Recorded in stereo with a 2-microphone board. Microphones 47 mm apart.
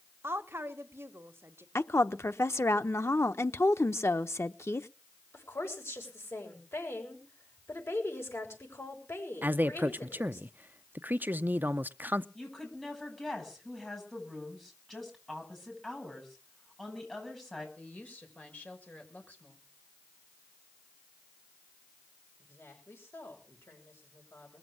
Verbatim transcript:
I'll carry the bugle, said Jane. I called the professor out in the hall and told him so, said Keith. Of course it's just the same thing, but a baby has got to be called babe. As they approach maturity, the creatures need almost constant... You could never guess who has the rooms just opposite ours. On the other side... They used to find shelter at Luxmore. Exactly so, returned Missus Micawber.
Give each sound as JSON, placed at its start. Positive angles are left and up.
{"t": 0.2, "sound": "a woman speaking", "side_deg": -60, "distance_m": 1.5}
{"t": 1.8, "sound": "a woman speaking", "side_deg": 70, "distance_m": 0.9}
{"t": 5.3, "sound": "a woman speaking", "side_deg": 70, "distance_m": 7.0}
{"t": 9.4, "sound": "a man speaking", "side_deg": -45, "distance_m": 0.7}
{"t": 12.3, "sound": "a woman speaking", "side_deg": 10, "distance_m": 8.0}
{"t": 17.8, "sound": "a woman speaking", "side_deg": 35, "distance_m": 6.5}
{"t": 22.4, "sound": "a woman speaking", "side_deg": 65, "distance_m": 6.5}